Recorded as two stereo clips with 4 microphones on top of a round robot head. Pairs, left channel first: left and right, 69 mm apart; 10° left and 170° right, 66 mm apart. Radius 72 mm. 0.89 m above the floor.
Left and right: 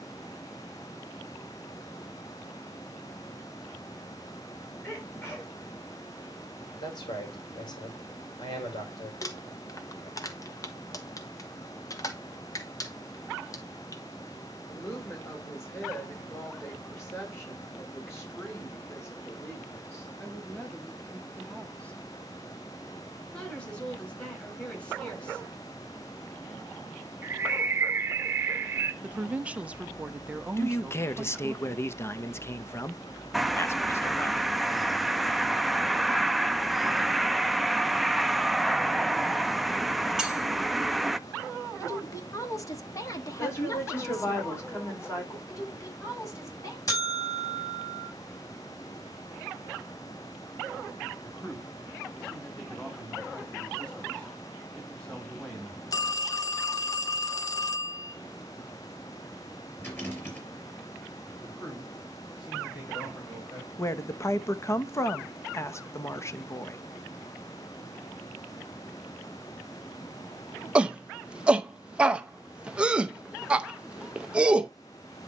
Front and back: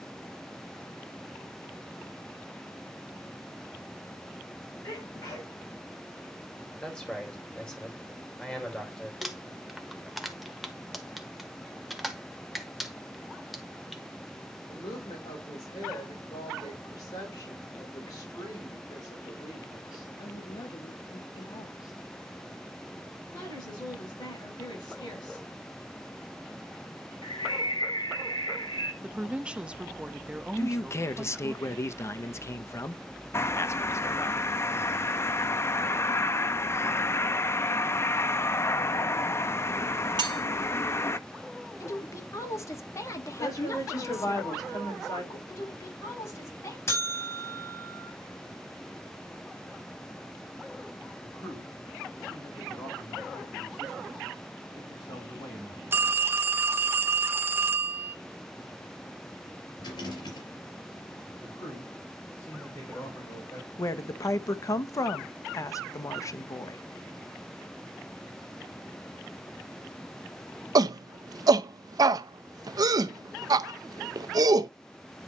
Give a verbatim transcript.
That's right, I said. I am a doctor. The movement of his head involved a perception of extreme physical weakness. I would never look into the house. Matters as old as that are very scarce. The provincials reported their own. Do you care to state where these diamonds came from? It would be almost as bad to have His religious revivals come in cycles. It would be almost as bad. Crew, you should take it off from my eye for your system. Get yourselves away in there. Where did the piper come from? Asked the Marshall boy. Oh, oh, ah, uh, ah, oh.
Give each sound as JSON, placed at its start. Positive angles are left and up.
{"t": 4.8, "sound": "a sneeze", "azimuth_deg": 35, "distance_m": 5.0}
{"t": 6.8, "sound": "a man speaking", "azimuth_deg": 80, "distance_m": 3.5}
{"t": 9.2, "sound": "crumpling", "azimuth_deg": 100, "distance_m": 1.4}
{"t": 14.7, "sound": "a woman speaking", "azimuth_deg": 40, "distance_m": 5.0}
{"t": 20.2, "sound": "a woman speaking", "azimuth_deg": 15, "distance_m": 1.1}
{"t": 23.3, "sound": "a woman speaking", "azimuth_deg": 20, "distance_m": 6.0}
{"t": 27.2, "sound": "a bird", "azimuth_deg": -40, "distance_m": 0.8}
{"t": 29.0, "sound": "a woman speaking", "azimuth_deg": -125, "distance_m": 0.5}
{"t": 30.6, "sound": "a man speaking", "azimuth_deg": 45, "distance_m": 0.7}
{"t": 33.3, "sound": "a bird", "azimuth_deg": 0, "distance_m": 0.6}
{"t": 40.2, "sound": "cutlery clinking", "azimuth_deg": -175, "distance_m": 1.4}
{"t": 41.8, "sound": "a woman speaking", "azimuth_deg": 50, "distance_m": 1.5}
{"t": 43.4, "sound": "a woman speaking", "azimuth_deg": 40, "distance_m": 4.0}
{"t": 45.5, "sound": "a woman speaking", "azimuth_deg": 50, "distance_m": 6.5}
{"t": 46.9, "sound": "a buzzer", "azimuth_deg": 55, "distance_m": 5.5}
{"t": 51.2, "sound": "a man speaking", "azimuth_deg": 15, "distance_m": 6.5}
{"t": 55.9, "sound": "a phone ringing", "azimuth_deg": 130, "distance_m": 0.7}
{"t": 59.8, "sound": "a rattle", "azimuth_deg": 25, "distance_m": 3.5}
{"t": 61.4, "sound": "a man speaking", "azimuth_deg": 50, "distance_m": 5.0}
{"t": 63.8, "sound": "a woman speaking", "azimuth_deg": 45, "distance_m": 0.7}
{"t": 70.8, "sound": "a shout", "azimuth_deg": -165, "distance_m": 0.6}